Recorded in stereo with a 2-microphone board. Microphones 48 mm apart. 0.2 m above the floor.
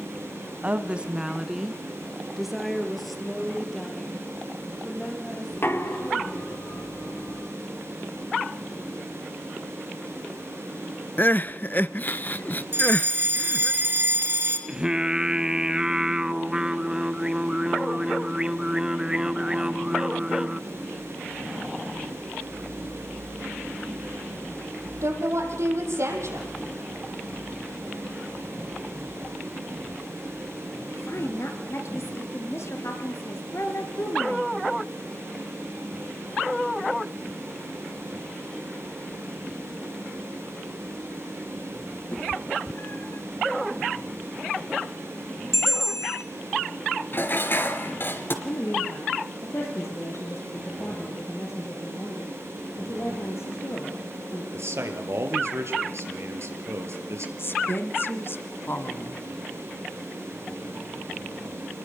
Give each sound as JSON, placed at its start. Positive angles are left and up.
{"t": 0.6, "sound": "a woman speaking", "side_deg": -30, "distance_m": 1.3}
{"t": 5.5, "sound": "knocking", "side_deg": 50, "distance_m": 2.5}
{"t": 11.2, "sound": "crying", "side_deg": 40, "distance_m": 0.7}
{"t": 12.7, "sound": "a fire alarm", "side_deg": -50, "distance_m": 4.5}
{"t": 14.7, "sound": "singing", "side_deg": -20, "distance_m": 0.5}
{"t": 25.0, "sound": "a woman speaking", "side_deg": -70, "distance_m": 6.5}
{"t": 30.9, "sound": "a woman speaking", "side_deg": 60, "distance_m": 4.0}
{"t": 42.1, "sound": "a cat meowing", "side_deg": 40, "distance_m": 0.8}
{"t": 45.5, "sound": "a bell", "side_deg": 75, "distance_m": 0.9}
{"t": 47.1, "sound": "dishes clattering", "side_deg": 45, "distance_m": 2.0}
{"t": 48.4, "sound": "a woman speaking", "side_deg": 65, "distance_m": 5.0}
{"t": 54.5, "sound": "a man speaking", "side_deg": -65, "distance_m": 3.5}
{"t": 57.4, "sound": "a woman speaking", "side_deg": 45, "distance_m": 2.0}